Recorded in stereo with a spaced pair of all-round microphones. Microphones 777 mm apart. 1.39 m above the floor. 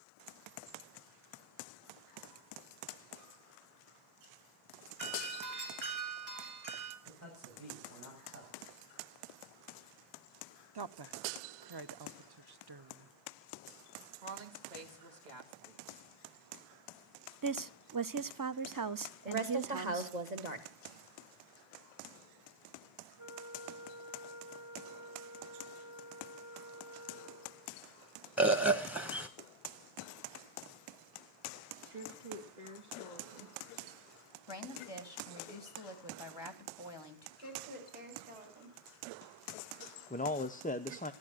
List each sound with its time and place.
5.0 s a doorbell: 65° right (ahead or behind), 4 m
7.0 s a man speaking: 20° right (ahead or behind), 6.5 m
10.8 s a woman speaking: 35° right (ahead or behind), 0.6 m
14.2 s a woman speaking: 75° right (ahead or behind), 2 m
17.4 s a woman speaking: 30° right (ahead or behind), 0.5 m
19.2 s a woman speaking: 65° right (ahead or behind), 2 m
23.2 s a flute: 25° right (ahead or behind), 0.9 m
28.4 s a bird: centre (ahead or behind), 1.0 m
31.9 s a woman speaking: 70° right (ahead or behind), 2 m
34.5 s a woman speaking: 35° left (ahead or behind), 2 m
37.4 s a woman speaking: 15° right (ahead or behind), 6.5 m
40.1 s a man speaking: 15° left (ahead or behind), 0.5 m